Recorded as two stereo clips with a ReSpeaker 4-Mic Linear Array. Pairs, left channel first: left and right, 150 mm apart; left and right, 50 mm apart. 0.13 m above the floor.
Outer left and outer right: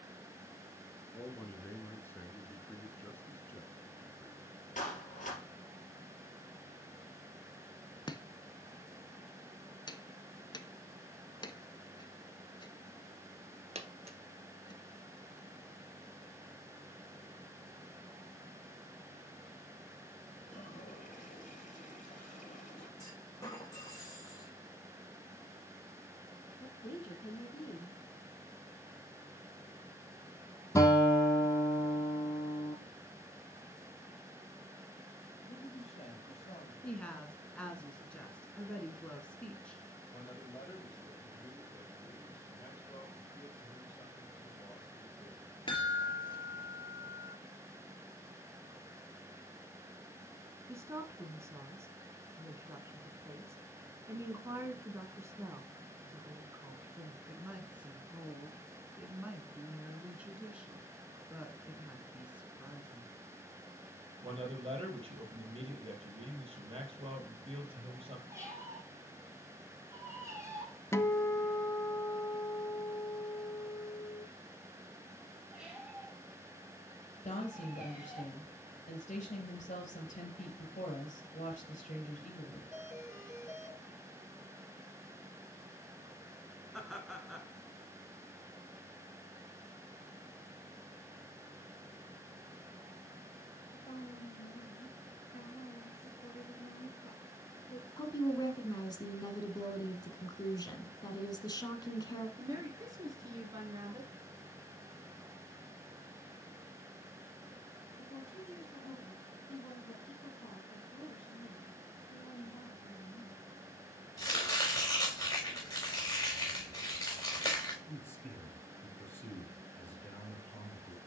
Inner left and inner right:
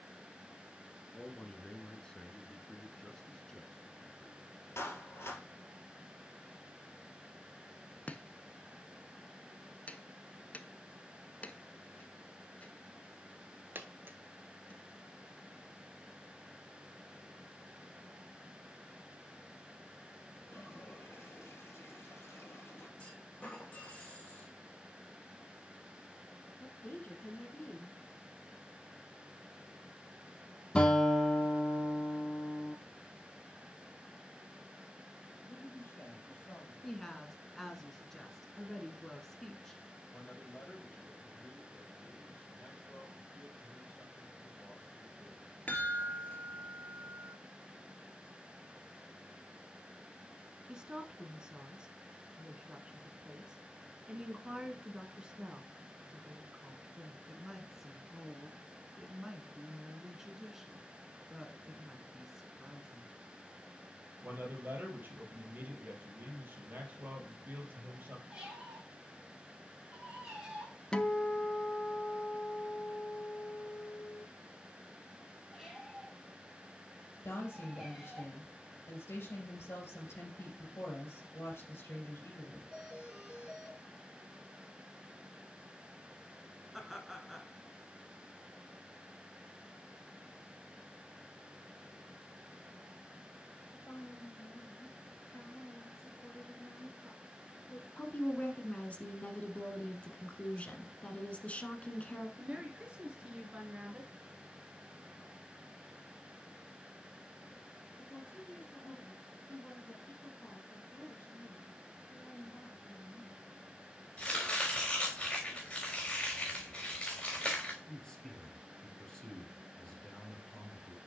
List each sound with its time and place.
1.1 s a man speaking: 15° left (ahead or behind), 1.1 m
4.8 s a clap: 60° left (ahead or behind), 3 m
8.1 s chopping: 30° left (ahead or behind), 0.7 m
13.8 s a dropped coin: 45° right (ahead or behind), 0.9 m
20.5 s a toilet flushing: 60° left (ahead or behind), 3 m
23.0 s a clunk: 25° left (ahead or behind), 4 m
26.6 s a woman speaking: 30° left (ahead or behind), 1.7 m
30.8 s a guitar: 20° left (ahead or behind), 1.5 m
35.5 s a man speaking: 45° left (ahead or behind), 3.5 m
36.8 s a woman speaking: 10° left (ahead or behind), 1.7 m
40.1 s a man speaking: 15° left (ahead or behind), 4 m
45.7 s a chime: 35° left (ahead or behind), 3 m
50.7 s a woman speaking: 20° right (ahead or behind), 1.2 m
57.3 s a woman speaking: 10° right (ahead or behind), 1.4 m
64.2 s a man speaking: 40° right (ahead or behind), 4 m
68.3 s a squeak: 20° right (ahead or behind), 3 m
70.9 s a guitar: 15° left (ahead or behind), 0.5 m
75.5 s a squeak: 10° right (ahead or behind), 3.5 m
77.2 s a woman speaking: 50° left (ahead or behind), 3 m
82.7 s a doorbell: 20° right (ahead or behind), 3.5 m
86.7 s laughter: centre (ahead or behind), 2.0 m
93.7 s a woman speaking: 50° left (ahead or behind), 3 m
98.0 s a woman speaking: 25° left (ahead or behind), 1.4 m
102.4 s a woman speaking: 25° right (ahead or behind), 2 m
108.0 s a woman speaking: 40° left (ahead or behind), 3.5 m
114.2 s chopping: 20° left (ahead or behind), 4.5 m
117.9 s a man speaking: 15° left (ahead or behind), 3 m